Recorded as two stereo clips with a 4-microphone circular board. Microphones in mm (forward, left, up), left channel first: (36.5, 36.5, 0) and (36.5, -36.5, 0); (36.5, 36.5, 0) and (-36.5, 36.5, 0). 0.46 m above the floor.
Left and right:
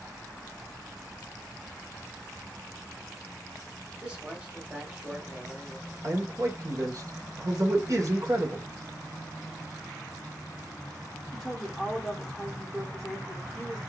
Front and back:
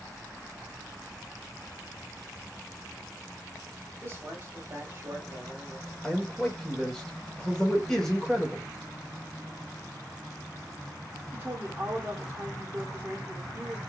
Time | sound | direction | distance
4.0 | a man speaking | 155° right | 1.6 m
6.0 | a man speaking | 80° right | 1.5 m
11.3 | a woman speaking | 175° left | 0.9 m